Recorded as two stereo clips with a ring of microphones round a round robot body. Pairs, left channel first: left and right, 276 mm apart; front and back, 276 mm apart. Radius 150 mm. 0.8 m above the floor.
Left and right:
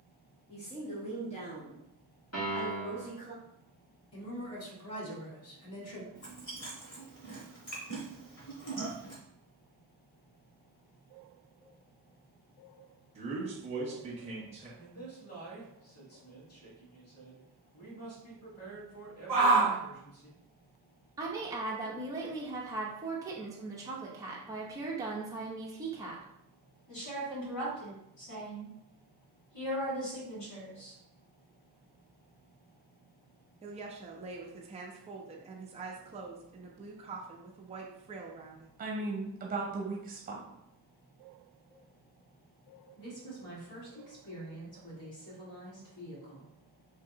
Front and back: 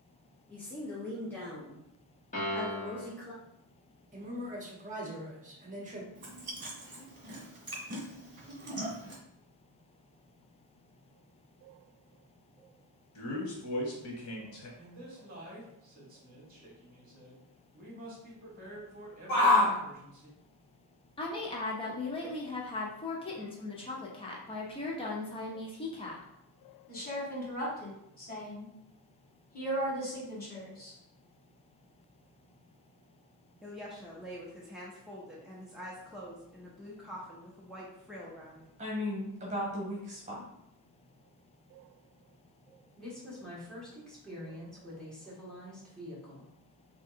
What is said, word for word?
He seemed to lean down. Had a rosy cup. A murmur of surprise arose, and then tripped. Drew's voice became tense. This night, said Smith, shaking his head, we must be prepared for every emergency. I may add that we lately have had four kittens from the Chocolate Cat by a pure dun Siamese he-cat. The sheriff interrupted, saying, here are the signatures. Ilyusha lay with his hands folded and his eyes closed in a blue coffin with a white frill around it. I mean, about the weak spot. This was my first experience with a civilized vehicle.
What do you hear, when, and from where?
0.5 s a woman speaking: 75° left, 1.0 m
2.3 s a piano: 60° left, 1.9 m
4.1 s a man speaking: 115° left, 1.3 m
6.2 s chewing: 125° left, 1.9 m
13.2 s a man speaking: 25° right, 1.1 m
14.8 s a man speaking: 120° left, 1.9 m
19.3 s a shout: straight ahead, 1.7 m
21.2 s a woman speaking: 30° right, 0.6 m
26.9 s a woman speaking: 55° left, 2 m
33.6 s a woman speaking: 95° right, 0.5 m
38.8 s a woman speaking: 130° right, 1.2 m
43.0 s a woman speaking: 85° left, 2 m